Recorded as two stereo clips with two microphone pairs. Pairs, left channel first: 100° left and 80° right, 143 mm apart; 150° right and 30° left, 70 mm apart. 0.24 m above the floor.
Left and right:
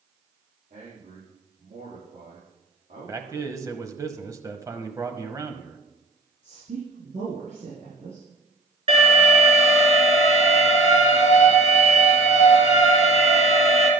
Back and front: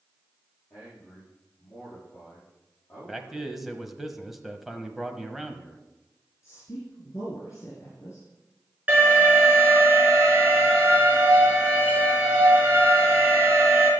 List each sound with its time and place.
0.7 s a man speaking: 75° right, 6 m
3.1 s a man speaking: 50° right, 1.1 m
6.4 s a woman speaking: 105° right, 4.5 m
8.9 s an alarm: 35° right, 3 m